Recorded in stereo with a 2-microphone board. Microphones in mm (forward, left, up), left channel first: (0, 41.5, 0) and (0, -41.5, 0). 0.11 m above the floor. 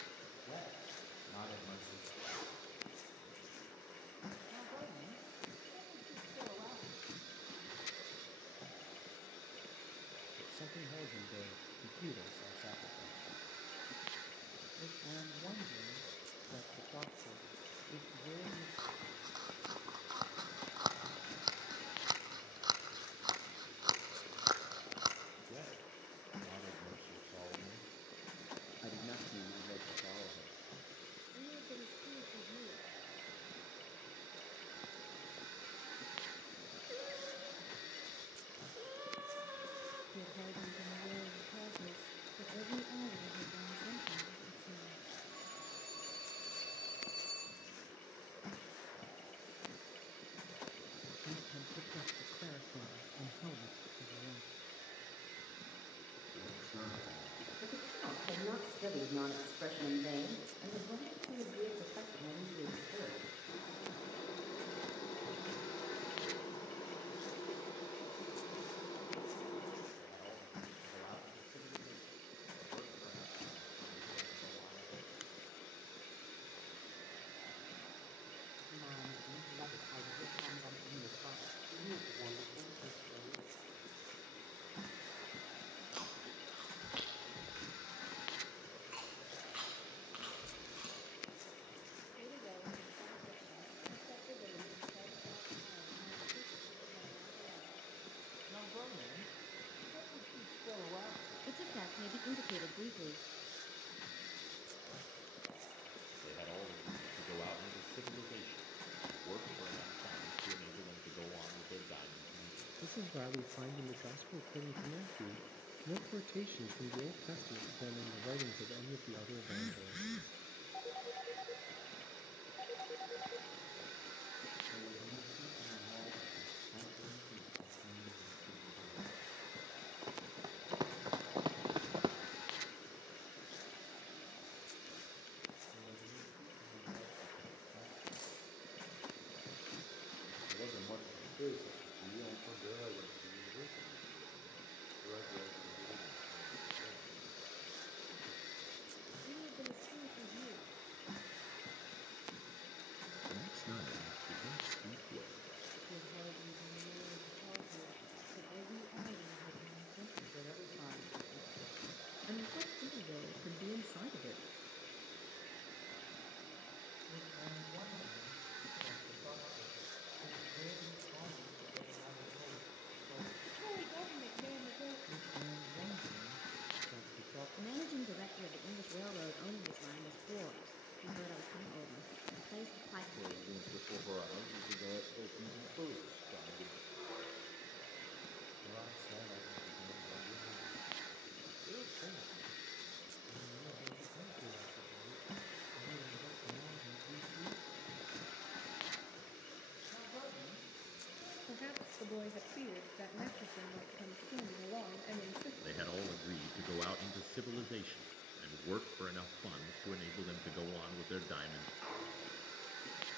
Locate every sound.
0.5 s a man speaking: 70° left (ahead or behind), 5.5 m
2.2 s a zipper: 15° left (ahead or behind), 8 m
4.5 s a man speaking: 50° right (ahead or behind), 4 m
10.4 s a man speaking: 5° right (ahead or behind), 2 m
14.8 s a man speaking: 35° left (ahead or behind), 2 m
18.8 s scissors: 55° right (ahead or behind), 1.3 m
25.5 s a man speaking: 20° right (ahead or behind), 2.5 m
28.8 s a man speaking: 40° left (ahead or behind), 2 m
31.3 s a woman speaking: 15° right (ahead or behind), 1.6 m
36.9 s singing: 25° right (ahead or behind), 0.8 m
40.1 s a woman speaking: 30° left (ahead or behind), 1.9 m
45.3 s a phone ringing: 85° left, 5 m
51.2 s a man speaking: 15° left (ahead or behind), 1.1 m
56.3 s a man speaking: 5° right (ahead or behind), 9 m
57.6 s a woman speaking: 10° right (ahead or behind), 8 m
63.5 s boiling: 55° left (ahead or behind), 3.5 m
70.0 s a man speaking: 70° left (ahead or behind), 5.5 m
75.2 s a finger snap: 10° right (ahead or behind), 0.9 m
78.6 s a woman speaking: 55° right (ahead or behind), 4 m
81.7 s a man speaking: 70° right (ahead or behind), 5.5 m
85.9 s chewing: 15° right (ahead or behind), 7.5 m
92.2 s a woman speaking: centre (ahead or behind), 3.5 m
98.5 s a man speaking: 10° right (ahead or behind), 3.5 m
101.5 s a woman speaking: 5° left (ahead or behind), 1.2 m
106.2 s a man speaking: 30° left (ahead or behind), 2.5 m
112.8 s a man speaking: 25° right (ahead or behind), 1.4 m
119.3 s a phone buzzing: centre (ahead or behind), 0.5 m
120.7 s a phone ringing: 25° left (ahead or behind), 1.6 m
124.7 s a man speaking: 25° left (ahead or behind), 5.5 m
130.0 s running footsteps: 45° right (ahead or behind), 2.5 m; by 132.2 s 85° right, 1.0 m
135.7 s a man speaking: 50° right (ahead or behind), 4.5 m
138.1 s a dropped coin: 65° left (ahead or behind), 5 m
140.5 s a man speaking: 65° left (ahead or behind), 4.5 m
142.5 s a man speaking: 10° right (ahead or behind), 4 m
149.2 s a woman speaking: 25° right (ahead or behind), 1.7 m
153.2 s a man speaking: 5° left (ahead or behind), 1.5 m
155.9 s a woman speaking: 25° right (ahead or behind), 3 m
160.2 s a man speaking: 5° left (ahead or behind), 5 m
162.3 s a woman speaking: 25° right (ahead or behind), 1.4 m
167.1 s a man speaking: 60° right (ahead or behind), 7.5 m
173.4 s a woman speaking: 10° left (ahead or behind), 2 m
175.1 s a man speaking: 30° right (ahead or behind), 2 m
177.6 s a woman speaking: 10° left (ahead or behind), 1.3 m
183.1 s a man speaking: 60° right (ahead or behind), 2.5 m
186.9 s dishes clattering: 20° left (ahead or behind), 5 m
188.6 s a man speaking: 35° right (ahead or behind), 3.5 m
193.3 s a man speaking: 35° right (ahead or behind), 3 m
199.9 s a man speaking: 65° left (ahead or behind), 8 m
201.5 s a woman speaking: 20° left (ahead or behind), 2.5 m
205.6 s a man speaking: 15° right (ahead or behind), 1.1 m
211.8 s a clunk: centre (ahead or behind), 5 m